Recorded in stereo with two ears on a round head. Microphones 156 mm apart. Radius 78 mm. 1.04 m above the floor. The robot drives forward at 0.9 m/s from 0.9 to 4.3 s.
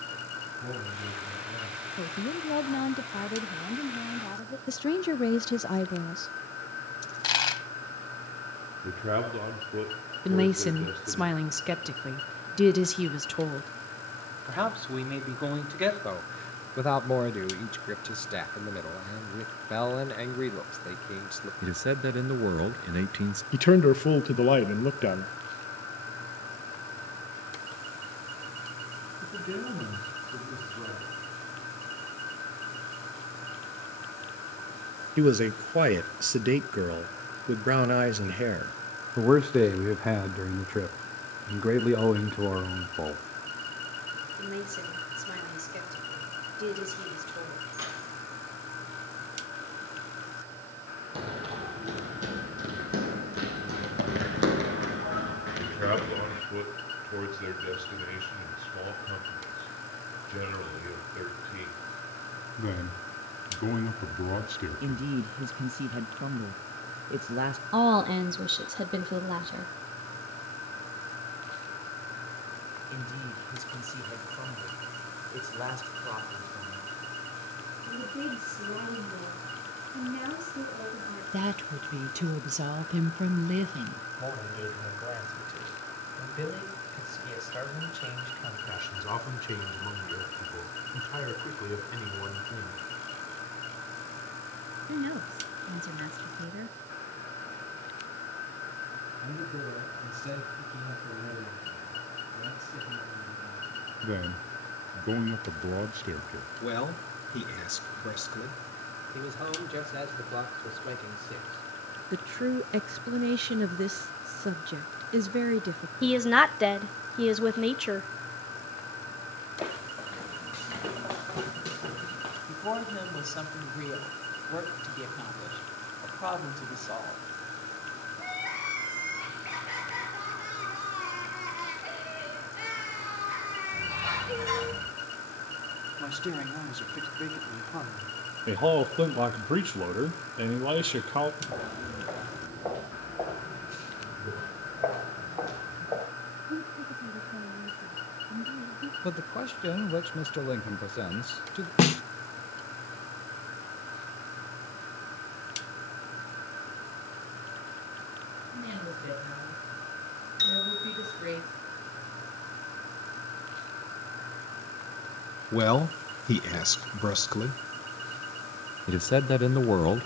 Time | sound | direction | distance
0.6 | a man speaking | 40° right (ahead or behind) | 9.5 m
2.0 | a woman speaking | 50° left (ahead or behind) | 0.7 m
4.7 | a woman speaking | 25° left (ahead or behind) | 0.5 m
7.0 | a dropped coin | 25° left (ahead or behind) | 1.0 m
8.8 | a man speaking | 50° right (ahead or behind) | 2 m
10.2 | a woman speaking | centre (ahead or behind) | 0.8 m
14.4 | a man speaking | 10° right (ahead or behind) | 3 m
16.0 | a man speaking | 5° left (ahead or behind) | 0.8 m
21.6 | a man speaking | 70° right (ahead or behind) | 0.6 m
23.5 | a man speaking | 50° left (ahead or behind) | 1.1 m
29.2 | a man speaking | 10° right (ahead or behind) | 6.5 m
35.2 | a man speaking | 50° right (ahead or behind) | 0.8 m
39.2 | a man speaking | 5° right (ahead or behind) | 0.9 m
44.4 | a woman speaking | 60° right (ahead or behind) | 4.5 m
47.7 | keys jangling | 20° right (ahead or behind) | 8.5 m
51.1 | running footsteps | 30° right (ahead or behind) | 2.5 m
55.6 | a man speaking | 55° right (ahead or behind) | 5 m
62.6 | a man speaking | 55° left (ahead or behind) | 2 m
64.8 | a man speaking | 55° right (ahead or behind) | 0.9 m
67.7 | a woman speaking | 25° right (ahead or behind) | 1.6 m
72.9 | a man speaking | 20° right (ahead or behind) | 4 m
77.9 | a woman speaking | 45° right (ahead or behind) | 10 m
81.3 | a woman speaking | 40° right (ahead or behind) | 1.1 m
84.2 | a man speaking | 5° left (ahead or behind) | 5 m
88.7 | a man speaking | 20° left (ahead or behind) | 3.5 m
94.9 | a woman speaking | 70° right (ahead or behind) | 1.3 m
99.2 | a man speaking | 40° right (ahead or behind) | 9.5 m
104.0 | a man speaking | 50° right (ahead or behind) | 0.8 m
106.6 | a man speaking | 60° left (ahead or behind) | 1.5 m
109.1 | a man speaking | 35° right (ahead or behind) | 3.5 m
112.1 | a woman speaking | 60° right (ahead or behind) | 0.6 m
116.0 | a woman speaking | 5° right (ahead or behind) | 1.0 m
119.6 | footsteps | 10° right (ahead or behind) | 5 m
122.5 | a woman speaking | 5° left (ahead or behind) | 5 m
128.2 | crying | 10° right (ahead or behind) | 7.5 m
133.7 | a bird | 20° right (ahead or behind) | 8.5 m
136.0 | a man speaking | centre (ahead or behind) | 3 m
138.5 | a man speaking | 30° right (ahead or behind) | 1.5 m
141.4 | footsteps | 15° right (ahead or behind) | 7.5 m
146.5 | a woman speaking | 45° right (ahead or behind) | 1.7 m
149.0 | a man speaking | 30° left (ahead or behind) | 0.9 m
151.8 | a snare drum | 40° left (ahead or behind) | 0.5 m
158.5 | a woman speaking | 65° right (ahead or behind) | 9 m
160.4 | a bicycle bell | 20° right (ahead or behind) | 5 m
165.5 | a man speaking | 20° left (ahead or behind) | 0.7 m
168.9 | a man speaking | 30° left (ahead or behind) | 0.6 m